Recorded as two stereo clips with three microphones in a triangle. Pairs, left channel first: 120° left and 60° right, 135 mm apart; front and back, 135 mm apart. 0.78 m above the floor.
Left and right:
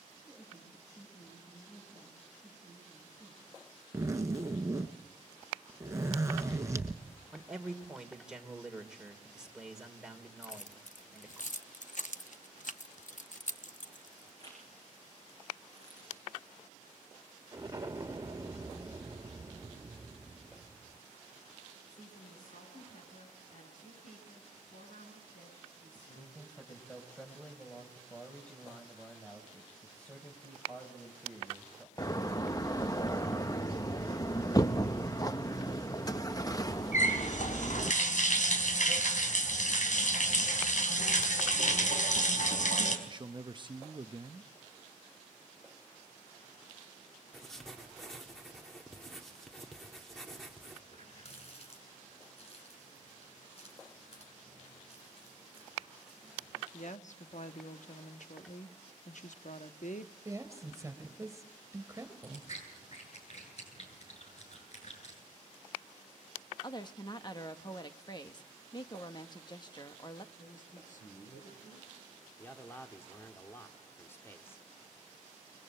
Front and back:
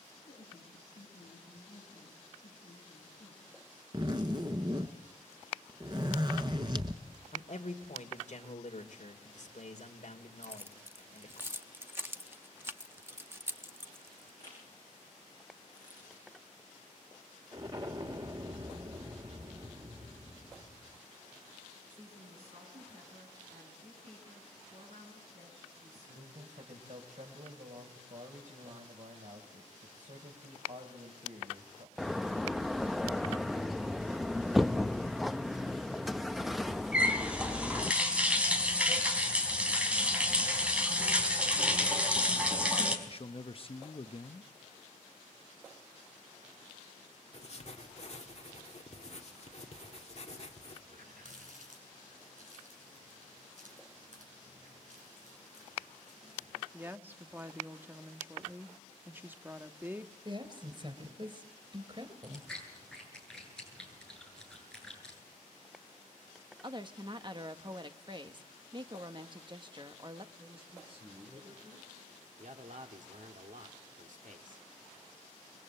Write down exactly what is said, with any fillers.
On every point of general literature, it displays unbounded knowledge. And have been felt trembling along the far-reaching line of our analysis, with certainty hardly inferior to I shall never see you again. Yes, replied the old gentleman shortly, and she's brought a big... The absence of it was incredible. Others cannot utter a poetic phrase, make a romantic gesture, or let them speak. The other lobbies learned a lot through space.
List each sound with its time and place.
0.2 s a woman speaking: 40° left, 9 m
3.9 s a zipper: 125° right, 1.6 m
7.3 s a man speaking: 25° left, 2.5 m
10.4 s keys jangling: 110° left, 0.7 m
14.4 s a zipper: 60° left, 9.5 m
17.5 s an explosion: 125° right, 2 m
21.9 s a woman speaking: 140° left, 9.5 m
25.9 s a man speaking: 160° right, 3.5 m
32.0 s a door slam: 95° left, 0.6 m
36.9 s a running tap: 100° left, 4.5 m
43.1 s a man speaking: 20° right, 0.7 m
47.3 s writing: 30° left, 1.9 m
50.9 s a running tap: 160° left, 6 m
56.7 s a woman speaking: 105° left, 1.1 m
60.2 s a woman speaking: 130° right, 4.5 m
62.2 s chewing: 85° left, 8.5 m
66.6 s a woman speaking: 155° left, 1.0 m
70.3 s a man speaking: 135° left, 8 m
72.4 s a man speaking: 170° right, 2 m